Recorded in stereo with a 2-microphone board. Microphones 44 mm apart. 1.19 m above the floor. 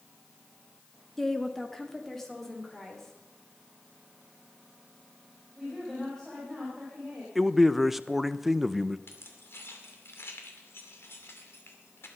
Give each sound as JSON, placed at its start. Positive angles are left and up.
{"t": 1.2, "sound": "a woman speaking", "side_deg": 5, "distance_m": 1.2}
{"t": 5.6, "sound": "a woman speaking", "side_deg": 5, "distance_m": 5.0}
{"t": 7.3, "sound": "a man speaking", "side_deg": -5, "distance_m": 0.7}
{"t": 9.1, "sound": "keys jangling", "side_deg": 70, "distance_m": 2.5}